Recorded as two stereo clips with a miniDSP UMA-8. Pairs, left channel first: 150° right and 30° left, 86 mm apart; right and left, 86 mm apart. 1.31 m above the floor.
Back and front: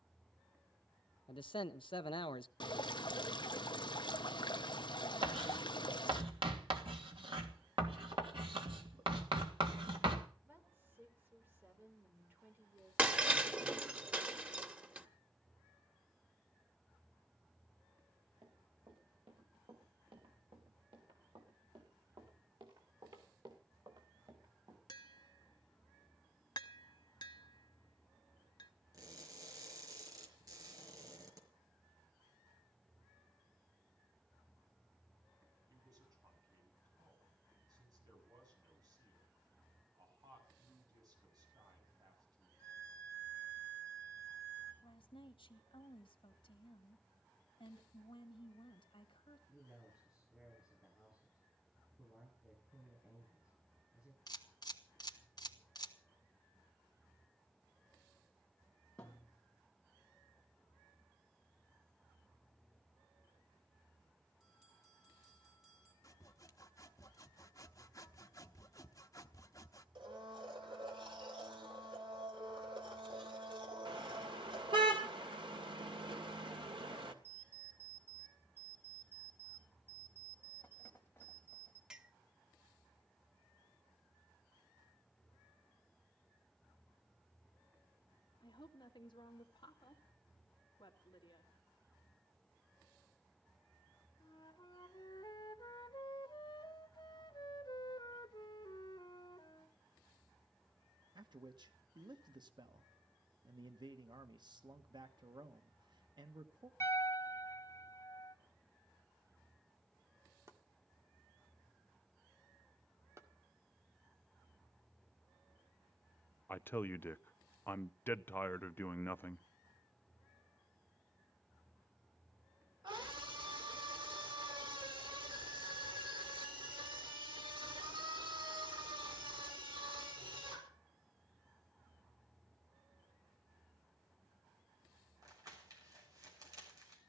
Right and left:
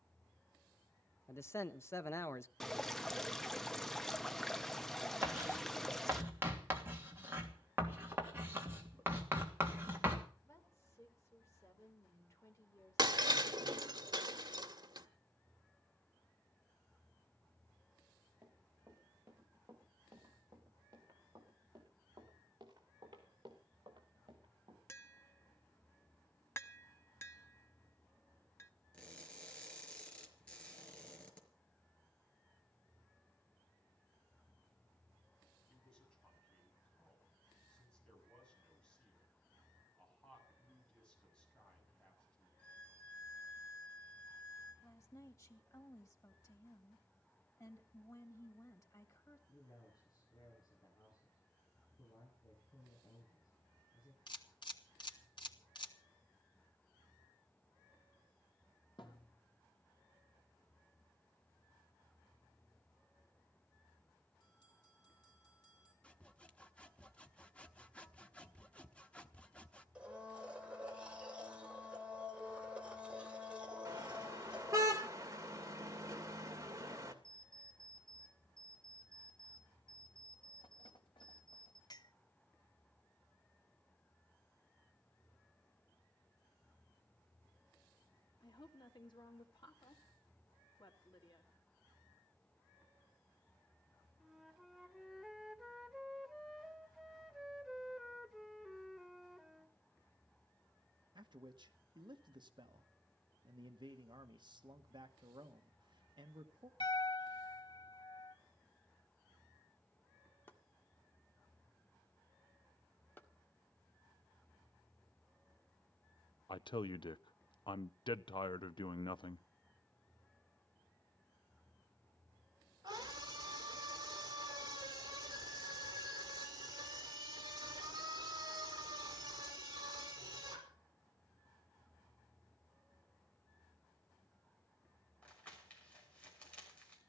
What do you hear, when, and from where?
1.3 s a man speaking: 150° right, 0.5 m
2.6 s dripping: 175° right, 0.5 m
5.2 s writing: 25° left, 3 m
10.4 s a woman speaking: 35° right, 3.5 m
13.0 s breaking glass: 100° left, 1.3 m
18.4 s running footsteps: 25° left, 5.5 m; by 24.8 s 70° left, 4 m
24.9 s tapping: 145° right, 1.0 m
28.9 s crushing: 15° right, 5 m
35.7 s a man speaking: 10° right, 8.5 m
42.6 s a violin: 20° right, 7 m
44.8 s a woman speaking: 140° right, 2.5 m
49.5 s a man speaking: 50° right, 8.5 m
54.3 s a camera shutter: 115° right, 1.8 m
59.0 s a thud: 75° right, 3 m
64.4 s a bell: 55° right, 5.5 m
66.0 s sawing: 160° right, 1.0 m
70.0 s a blender: 15° left, 3.5 m
73.8 s a car horn: 40° left, 2.5 m
77.2 s an alarm clock: 80° right, 3 m
81.9 s a clink: 50° right, 1.0 m
88.4 s a woman speaking: 120° right, 2.5 m
94.2 s a flute: straight behind, 1.0 m
101.2 s a man speaking: 60° left, 1.4 m
106.8 s a piano: 90° right, 2.5 m
110.5 s chopping: 25° right, 1.8 m
116.5 s a man speaking: 85° right, 0.5 m
122.8 s a scream: 50° left, 5.5 m
135.2 s crumpling: 15° right, 6.5 m